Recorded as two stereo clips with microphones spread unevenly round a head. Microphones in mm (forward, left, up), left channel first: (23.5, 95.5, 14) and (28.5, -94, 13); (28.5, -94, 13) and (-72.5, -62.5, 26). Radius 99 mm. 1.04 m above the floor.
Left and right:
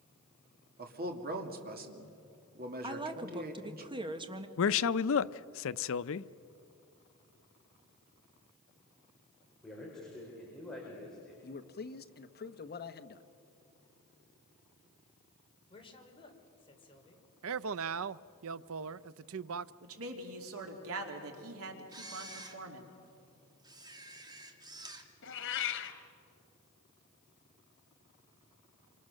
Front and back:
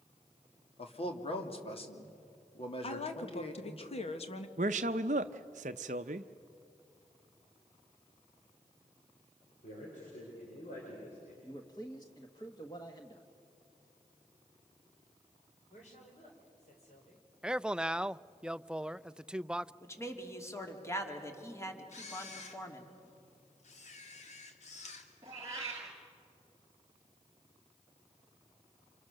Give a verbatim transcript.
A full-grown specimen will measure I'd like a book to be clear as running... Where shall we look? Said Sylvie. We are interested in new ideas. You were pleased and approved of what I had done. Where shall we look? Said Sylvie. Careful now, yelled Fuller as the two boxed... Which maybe you sort of gather that he had to keep on performing.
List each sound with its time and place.
0.8 s a man speaking: 45° right, 2.5 m
2.8 s a woman speaking: 25° right, 1.6 m
4.6 s a man speaking: 120° left, 0.5 m
9.6 s a man speaking: 5° left, 5 m
11.4 s a man speaking: 50° left, 1.1 m
15.7 s a man speaking: 25° left, 3.5 m
17.4 s a man speaking: 115° right, 0.5 m
19.8 s a man speaking: 80° right, 3 m
21.9 s a camera shutter: 20° right, 2 m
25.2 s a cat meowing: 100° left, 1.7 m